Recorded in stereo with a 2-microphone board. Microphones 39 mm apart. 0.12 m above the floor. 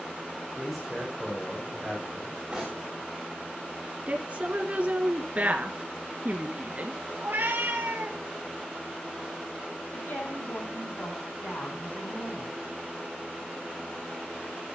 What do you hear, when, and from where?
0.6 s a man speaking: 5° right (ahead or behind), 9 m
2.5 s cutlery clinking: 15° right (ahead or behind), 8.5 m
4.1 s a woman speaking: 40° right (ahead or behind), 1.8 m
7.2 s a cat meowing: 60° right (ahead or behind), 2 m
9.9 s a woman speaking: 60° left (ahead or behind), 6 m